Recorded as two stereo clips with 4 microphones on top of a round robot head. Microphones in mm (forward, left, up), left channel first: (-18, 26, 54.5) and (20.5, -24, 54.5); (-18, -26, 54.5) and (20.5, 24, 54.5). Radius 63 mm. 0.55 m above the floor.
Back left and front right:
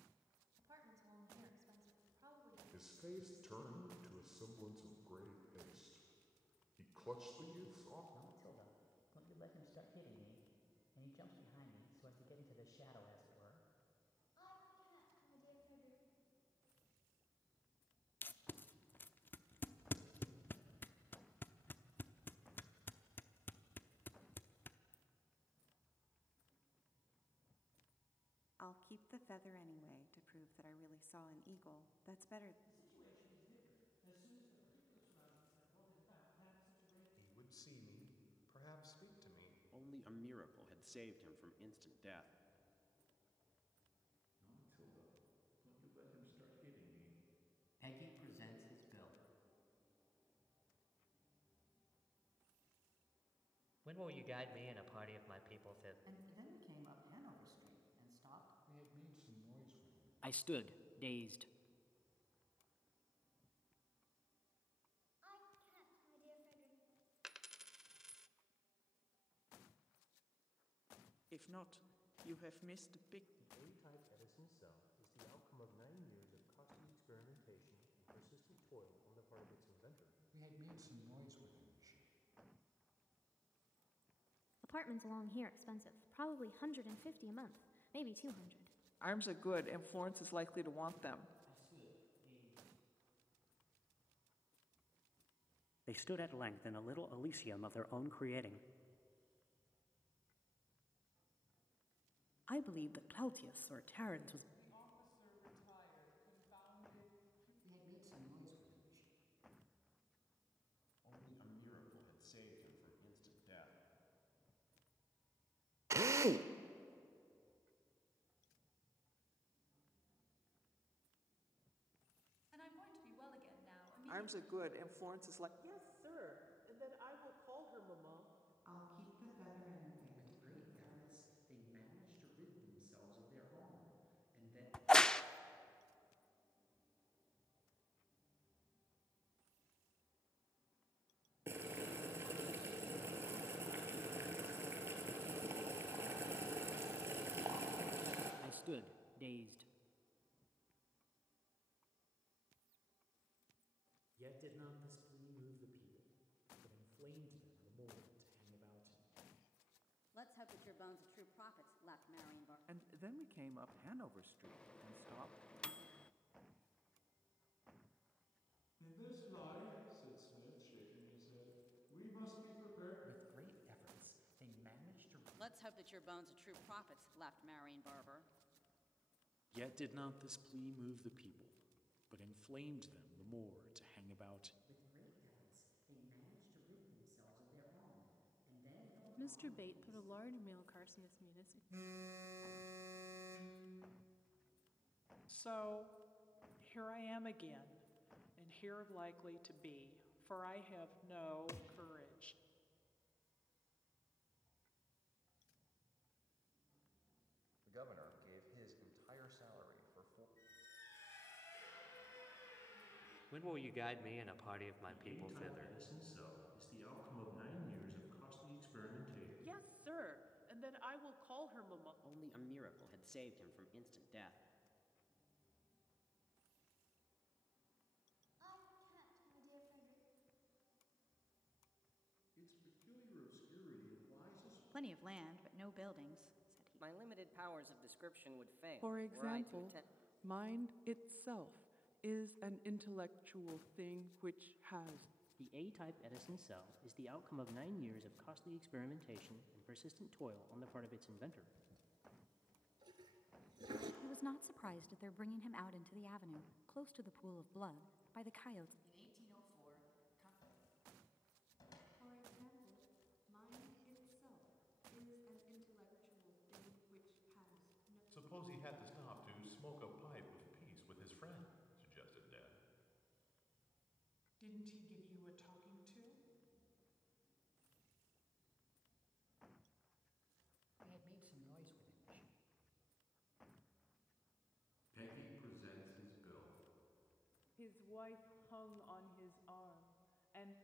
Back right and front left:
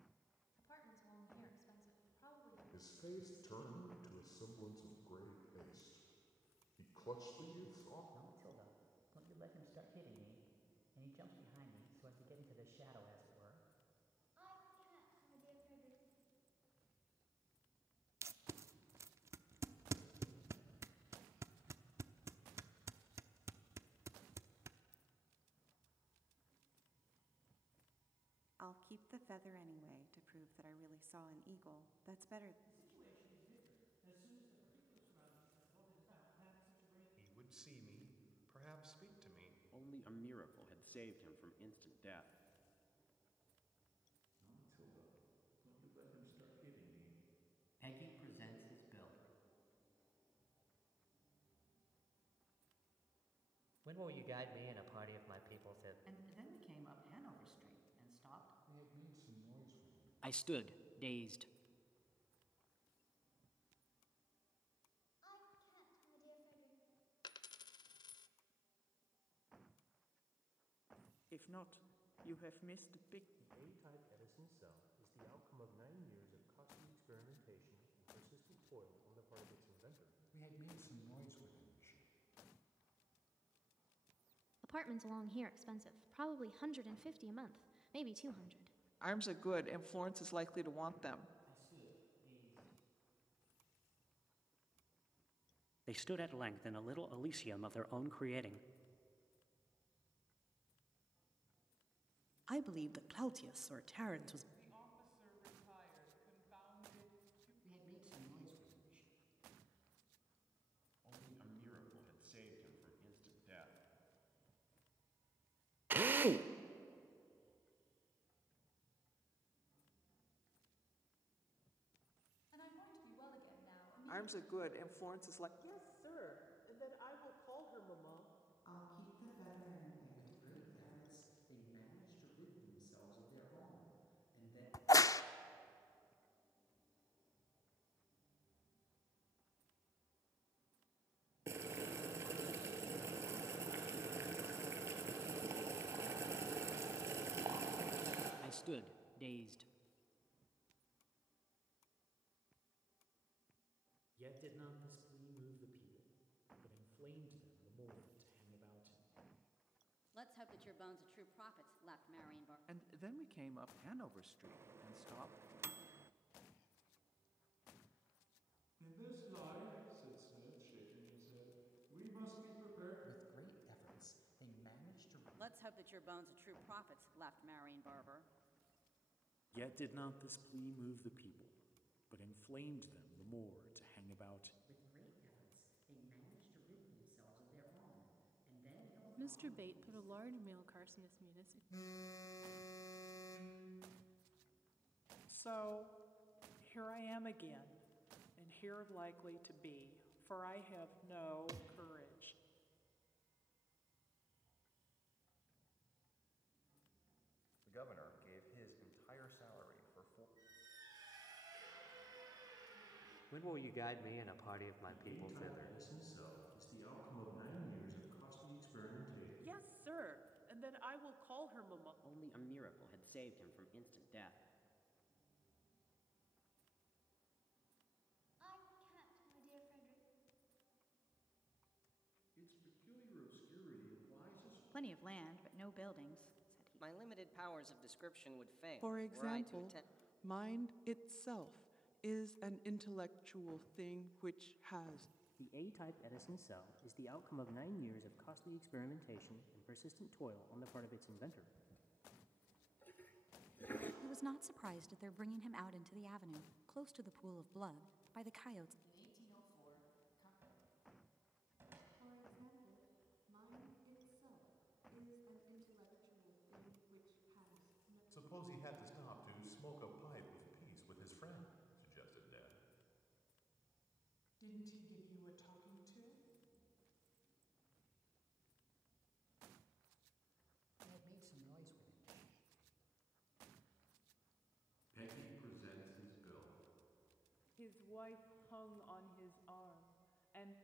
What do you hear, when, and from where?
0.6 s a woman speaking: 90° right, 4.5 m
2.7 s a man speaking: 135° right, 2.5 m
8.1 s a man speaking: 100° left, 2.5 m
14.4 s a woman speaking: 120° left, 3.5 m
18.2 s tape being pulled: 80° left, 0.9 m
24.9 s a ringtone: 175° right, 2 m
28.6 s a woman speaking: 90° left, 0.9 m
32.7 s a man speaking: 100° left, 5.5 m
37.2 s a man speaking: 130° left, 3 m
39.7 s a man speaking: 140° right, 1.1 m
44.4 s a man speaking: 5° left, 10 m
47.8 s a man speaking: 175° left, 4.5 m
53.9 s a man speaking: 25° left, 2 m
56.1 s a man speaking: 30° right, 4 m
58.7 s a man speaking: 25° left, 2.5 m
60.2 s a man speaking: 170° left, 0.7 m
65.2 s a woman speaking: 120° right, 4 m
67.2 s a dropped coin: 135° right, 0.5 m
71.3 s a woman speaking: 145° right, 0.9 m
73.4 s a man speaking: 95° left, 1.7 m
80.3 s a man speaking: 80° right, 3 m
84.6 s a woman speaking: 125° left, 0.6 m
89.0 s a woman speaking: 165° left, 0.7 m
91.5 s a man speaking: 5° left, 4 m
95.9 s a man speaking: 155° left, 0.8 m
102.5 s a woman speaking: 130° left, 0.9 m
104.5 s a woman speaking: 135° left, 5 m
107.6 s a man speaking: 20° right, 6 m
111.0 s a man speaking: 120° left, 3.5 m
115.9 s a drill: 10° right, 0.7 m
122.5 s a woman speaking: 145° right, 4 m
124.1 s a woman speaking: 90° right, 1.1 m
125.6 s a woman speaking: 95° right, 1.6 m
128.7 s a woman speaking: 120° right, 6.5 m
130.1 s a man speaking: 125° right, 9 m
134.7 s a crack: 155° right, 0.6 m
141.5 s boiling: straight ahead, 2.5 m
148.4 s a man speaking: 65° right, 0.6 m
154.2 s a man speaking: 5° right, 2.5 m
160.1 s a woman speaking: 155° left, 1.1 m
162.7 s a man speaking: 30° right, 0.7 m
164.4 s a microwave: 60° left, 0.5 m
168.8 s a man speaking: 95° left, 6.5 m
173.0 s a man speaking: 115° right, 3 m
175.4 s a woman speaking: 30° left, 1.0 m
179.5 s a man speaking: 125° right, 1.2 m
184.6 s a man speaking: 15° right, 8 m
189.2 s a woman speaking: 90° left, 0.9 m
191.7 s a phone buzzing: 100° right, 2.5 m
195.3 s a woman speaking: 170° right, 1.2 m
201.5 s a thud: 80° left, 1.2 m
207.7 s a man speaking: 75° right, 2.5 m
210.4 s a squeak: 80° left, 4.5 m
213.3 s a man speaking: 150° right, 1.3 m
214.9 s a man speaking: 155° right, 7.5 m
219.4 s a woman speaking: 5° left, 1.4 m
222.0 s a man speaking: 160° right, 1.1 m
228.4 s a woman speaking: 20° right, 5 m
232.4 s a man speaking: 170° left, 7.5 m
234.7 s a woman speaking: 105° right, 0.9 m
236.8 s a man speaking: 60° right, 0.9 m
238.8 s a woman speaking: 65° right, 0.6 m
245.4 s a man speaking: 125° right, 0.8 m
251.6 s a toilet flushing: 65° right, 1.6 m
254.0 s a woman speaking: 125° left, 0.6 m
258.8 s a man speaking: 150° right, 5 m
260.4 s a cupboard door: 110° left, 3.5 m
262.0 s a woman speaking: 40° left, 5.5 m
268.1 s a man speaking: 165° right, 3.5 m
274.4 s a woman speaking: 155° right, 5 m
280.8 s a man speaking: 15° left, 3 m
284.9 s a man speaking: straight behind, 6.5 m
287.6 s a woman speaking: straight behind, 1.1 m